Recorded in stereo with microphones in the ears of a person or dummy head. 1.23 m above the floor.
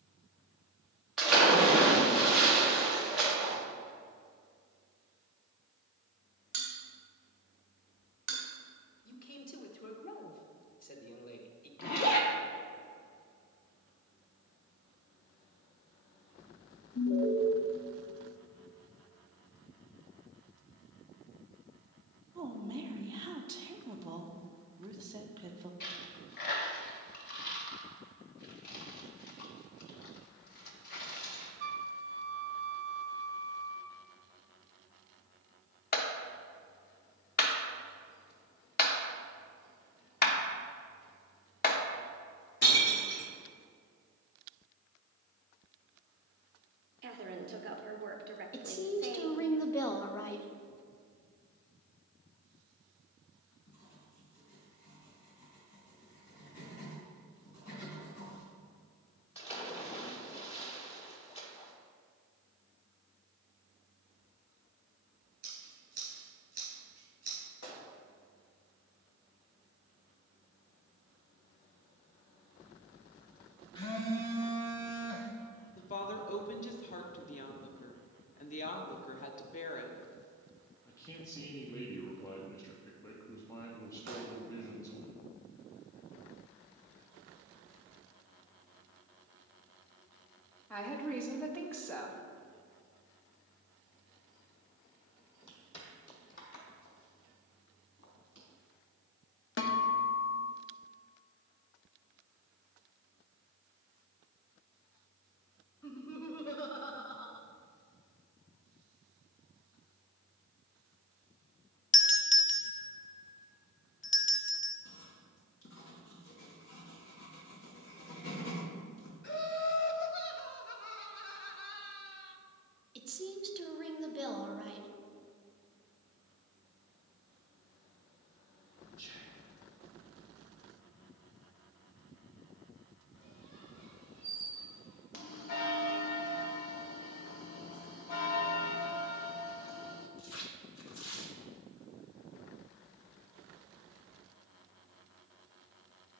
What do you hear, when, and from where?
1.2 s a splash: 10° right (ahead or behind), 1.5 m
6.5 s a bell: 50° right (ahead or behind), 1.5 m
9.1 s a man speaking: 55° left (ahead or behind), 1.1 m
11.8 s a zipper: 65° left (ahead or behind), 1.1 m
16.9 s an alarm: 75° left (ahead or behind), 1.2 m
22.4 s a woman speaking: 25° right (ahead or behind), 0.6 m
25.8 s a dropped coin: 60° left (ahead or behind), 0.9 m
31.6 s a flute: 45° right (ahead or behind), 0.5 m
35.9 s a clap: 60° left (ahead or behind), 0.8 m
42.6 s breaking glass: 70° left (ahead or behind), 1.5 m
47.0 s a woman speaking: 55° right (ahead or behind), 0.6 m
48.5 s a woman speaking: 10° left (ahead or behind), 0.6 m
53.7 s writing: 75° left (ahead or behind), 2.5 m
59.4 s a splash: 40° left (ahead or behind), 1.0 m
65.4 s scissors: 60° right (ahead or behind), 2.5 m
67.6 s a gunshot: 55° left (ahead or behind), 2 m
73.8 s a phone buzzing: 20° left (ahead or behind), 0.8 m
75.8 s a woman speaking: 35° left (ahead or behind), 0.6 m
80.8 s a man speaking: 5° left (ahead or behind), 0.7 m
84.1 s a gunshot: 60° right (ahead or behind), 2.0 m
90.7 s a woman speaking: 5° right (ahead or behind), 0.7 m
95.4 s footsteps: 30° left (ahead or behind), 1.9 m; by 98.6 s 60° left (ahead or behind), 3.5 m
99.6 s a guitar: 55° left (ahead or behind), 0.6 m
105.8 s laughter: 5° left (ahead or behind), 1.0 m
111.9 s a doorbell: 25° left (ahead or behind), 0.6 m
114.8 s writing: 65° left (ahead or behind), 1.1 m
119.2 s laughter: 40° left (ahead or behind), 0.7 m
123.0 s a woman speaking: centre (ahead or behind), 0.7 m
129.0 s whispering: 70° left (ahead or behind), 2 m
133.1 s a squeak: 30° left (ahead or behind), 2.5 m
135.1 s a bell: 40° left (ahead or behind), 0.5 m
140.2 s tearing paper: 60° left (ahead or behind), 0.6 m